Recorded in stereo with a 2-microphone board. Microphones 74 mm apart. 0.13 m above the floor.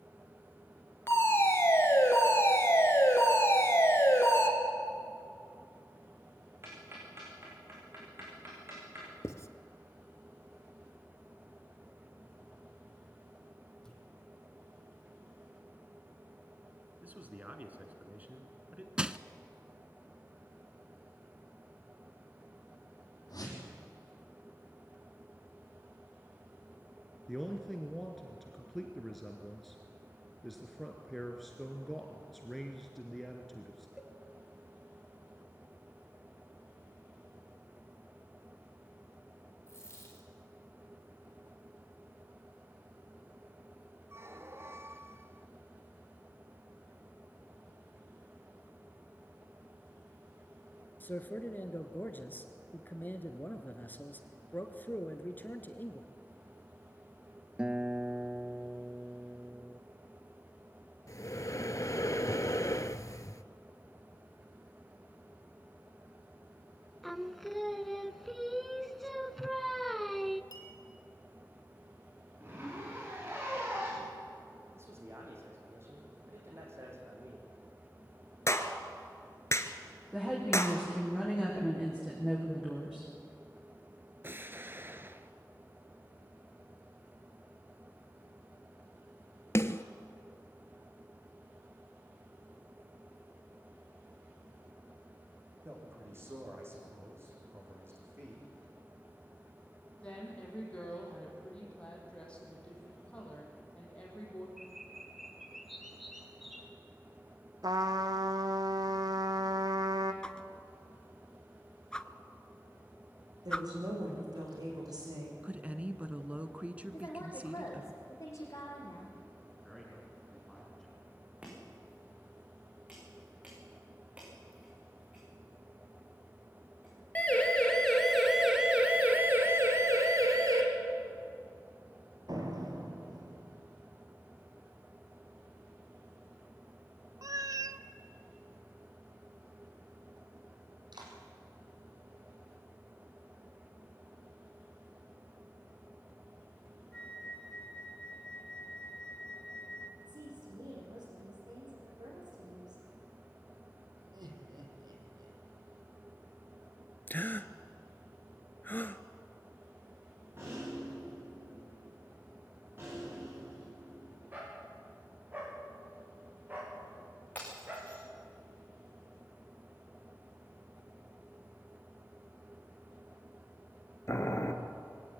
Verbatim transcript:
This was the obvious explanation, but it... The only thing wanting to complete the resemblance is the front pair of stone gauntlets raised in the attitude of... Sir Ferdinando Gorges, who commanded one of the vessels, broke through and returned to England. I'm gonna be so bright. This was the obvious explanation, but it did not satisfy me. The head beaters came running up in an instant and opened the doors. Felt pretty sore, I suppose, over his defeat. Then every girl had a pretty plaid dress of a different color, and every boy... There was no one who felt able to say, could any but a low creature be conceited of? The things you got on now. Very good.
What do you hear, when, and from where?
1.1 s a fire alarm: 35° left (ahead or behind), 3 m
6.6 s ticking: 35° right (ahead or behind), 7.5 m
9.2 s writing: 40° left (ahead or behind), 0.9 m
13.8 s a pop: 10° left (ahead or behind), 3 m
17.0 s a man speaking: 20° right (ahead or behind), 1.8 m
19.0 s crushing: 15° right (ahead or behind), 0.5 m
23.3 s a whoosh: 55° left (ahead or behind), 6 m
27.3 s a man speaking: centre (ahead or behind), 1.5 m
34.0 s a cowbell: 5° right (ahead or behind), 2.5 m
39.7 s a dropped coin: 35° left (ahead or behind), 4 m
44.1 s a squeak: 35° right (ahead or behind), 0.7 m
51.0 s a man speaking: 25° left (ahead or behind), 1.6 m
57.6 s a guitar: 15° right (ahead or behind), 0.5 m
61.1 s breathing: 50° left (ahead or behind), 0.6 m
67.0 s singing: centre (ahead or behind), 0.6 m
70.5 s a clink: 60° left (ahead or behind), 3 m
72.4 s a zipper: 30° right (ahead or behind), 6.5 m
74.7 s a man speaking: 35° right (ahead or behind), 5.5 m
78.5 s a clap: 40° left (ahead or behind), 1.4 m
80.1 s a woman speaking: 5° right (ahead or behind), 5.5 m
84.2 s an explosion: 30° right (ahead or behind), 0.9 m
89.5 s a snare drum: 40° left (ahead or behind), 0.9 m
95.7 s a man speaking: 35° right (ahead or behind), 6.5 m
100.0 s a woman speaking: 15° left (ahead or behind), 6.5 m
104.6 s a bird: centre (ahead or behind), 7.5 m
107.6 s a trumpet: 60° right (ahead or behind), 1.4 m
110.2 s a whoosh: 10° left (ahead or behind), 0.8 m
113.5 s a woman speaking: 65° right (ahead or behind), 8 m
115.4 s a woman speaking: 20° right (ahead or behind), 1.1 m
116.9 s a woman speaking: 45° left (ahead or behind), 7 m
119.6 s a man speaking: 5° left (ahead or behind), 6.5 m
121.4 s chopping: 15° right (ahead or behind), 8 m
127.2 s a siren: 20° left (ahead or behind), 3.5 m; by 130.6 s 55° right (ahead or behind), 3 m
132.3 s a door slam: 60° right (ahead or behind), 2.5 m
137.2 s a cat meowing: 55° right (ahead or behind), 0.6 m
140.9 s a clap: 75° right (ahead or behind), 4.5 m
146.9 s a flute: 10° left (ahead or behind), 2 m
150.0 s a woman speaking: 75° right (ahead or behind), 9 m
154.1 s laughter: 70° right (ahead or behind), 4 m
157.1 s a gasp: 25° left (ahead or behind), 0.7 m
160.4 s a rattle: 35° right (ahead or behind), 10 m
164.3 s a dog barking: 25° right (ahead or behind), 8.5 m
167.3 s breaking glass: 20° left (ahead or behind), 7.5 m
174.1 s boiling: 40° left (ahead or behind), 1.8 m